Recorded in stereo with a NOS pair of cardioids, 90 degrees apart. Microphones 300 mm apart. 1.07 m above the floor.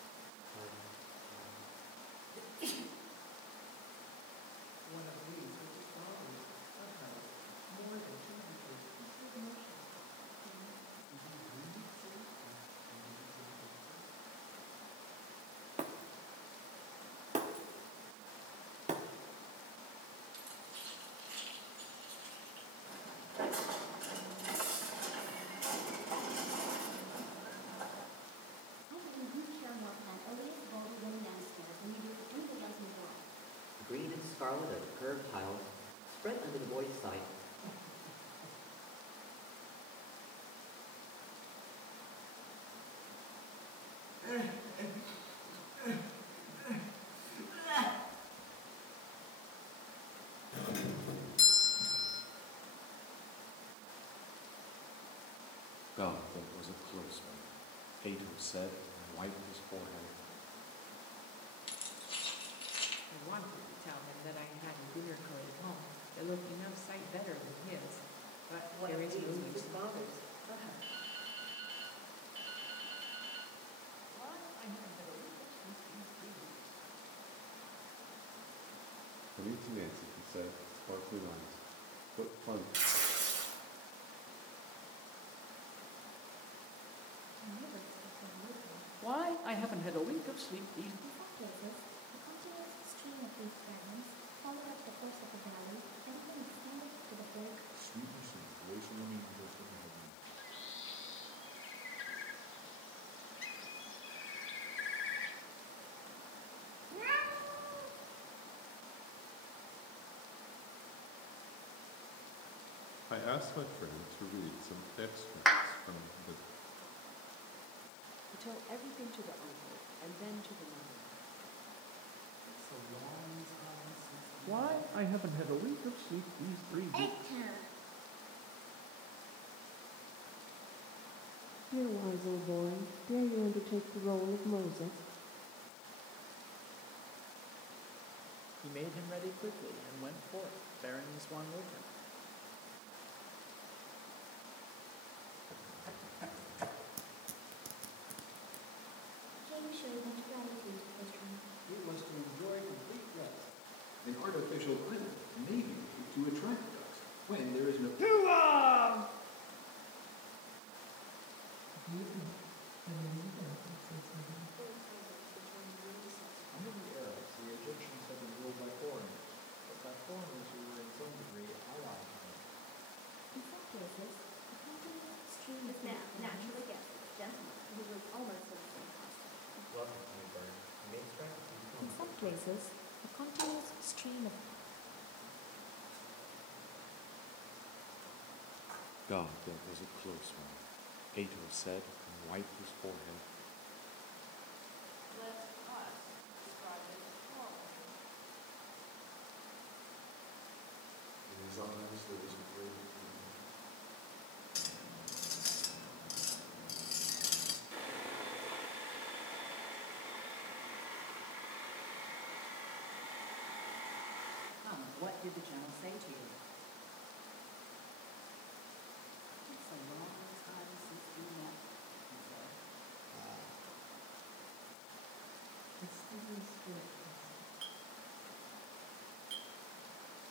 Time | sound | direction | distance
0.5 | a man speaking | 15° right | 4 m
2.4 | a sneeze | 25° right | 3 m
4.9 | a woman speaking | 45° left | 2.5 m
9.0 | a woman speaking | 70° right | 4 m
11.1 | a man speaking | 40° right | 2.5 m
15.8 | breaking glass | 25° right | 1.2 m
20.3 | keys jangling | 70° right | 4.5 m
22.9 | footsteps | 40° right | 4.5 m
28.9 | a woman speaking | 65° right | 2.5 m
33.8 | a man speaking | 10° right | 3 m
37.6 | a cough | 55° right | 2.5 m
44.2 | crying | 65° right | 4.5 m
48.1 | chewing | 35° right | 3.5 m
50.5 | a doorbell | 45° left | 1.5 m
56.0 | a man speaking | 20° left | 1.5 m
61.7 | keys jangling | 15° left | 1.5 m
63.1 | a woman speaking | 35° left | 1.6 m
68.7 | a woman speaking | 50° right | 4 m
70.8 | dripping | 45° right | 1.2 m
74.1 | a man speaking | 5° left | 3 m
79.4 | a man speaking | 25° right | 0.9 m
82.7 | tearing paper | 55° right | 1.9 m
87.4 | a woman speaking | 30° right | 2 m
89.0 | a man speaking | straight ahead | 1.3 m
91.0 | a woman speaking | 40° right | 1.2 m
97.7 | a man speaking | 30° right | 1.6 m
100.2 | a bird | 45° left | 1.0 m
106.9 | a cat meowing | 30° right | 1.5 m
113.1 | a man speaking | 40° left | 0.9 m
115.5 | a clap | straight ahead | 1.7 m
118.3 | a woman speaking | straight ahead | 1.6 m
122.4 | a man speaking | 50° right | 2.5 m
124.5 | a man speaking | 45° right | 0.6 m
126.9 | a child speaking | 55° right | 1.0 m
131.7 | a woman speaking | 15° left | 0.6 m
138.6 | a man speaking | straight ahead | 0.9 m
145.5 | footsteps | 10° right | 3.5 m
147.0 | tearing paper | 45° right | 0.8 m
149.4 | a woman speaking | 35° right | 4 m
151.7 | a man speaking | 55° left | 2 m
154.0 | a man speaking | 60° left | 1.9 m
158.0 | a shout | 25° left | 0.7 m
161.8 | a woman speaking | 20° right | 5 m
164.6 | a woman speaking | 25° right | 4 m
166.5 | a man speaking | 5° right | 1.4 m
173.3 | a woman speaking | 30° left | 1.3 m
175.7 | a woman speaking | 5° left | 2.5 m
179.7 | a man speaking | 25° right | 4.5 m
181.8 | a woman speaking | 65° left | 0.8 m
183.4 | a splash | 50° right | 3 m
189.1 | a man speaking | 25° left | 0.5 m
195.1 | a woman speaking | 45° right | 4 m
201.3 | a man speaking | 20° right | 3 m
204.6 | a clink | 50° left | 1.0 m
207.7 | sawing | 5° right | 2 m
214.6 | a woman speaking | 35° right | 1.7 m
219.5 | a man speaking | 45° left | 2 m
223.1 | a squeak | 25° right | 4.5 m
225.8 | a woman speaking | 35° right | 1.8 m
227.6 | a clink | 45° right | 1.0 m